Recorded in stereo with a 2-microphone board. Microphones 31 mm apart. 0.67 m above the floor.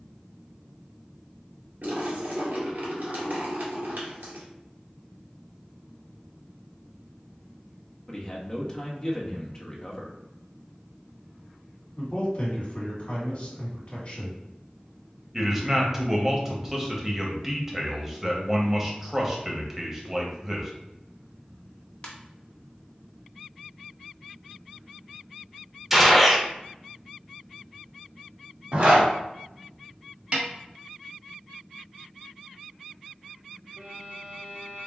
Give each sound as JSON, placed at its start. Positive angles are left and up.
{"t": 1.8, "sound": "a splash", "side_deg": -70, "distance_m": 2.0}
{"t": 8.1, "sound": "a man speaking", "side_deg": 20, "distance_m": 0.9}
{"t": 12.0, "sound": "a man speaking", "side_deg": 40, "distance_m": 1.7}
{"t": 15.3, "sound": "a man speaking", "side_deg": -15, "distance_m": 0.8}
{"t": 22.0, "sound": "a ringtone", "side_deg": 35, "distance_m": 0.8}
{"t": 25.9, "sound": "a gunshot", "side_deg": -10, "distance_m": 0.6}
{"t": 28.7, "sound": "a zipper", "side_deg": -40, "distance_m": 1.3}
{"t": 30.3, "sound": "a snare drum", "side_deg": -45, "distance_m": 1.4}
{"t": 33.8, "sound": "a violin", "side_deg": -50, "distance_m": 1.8}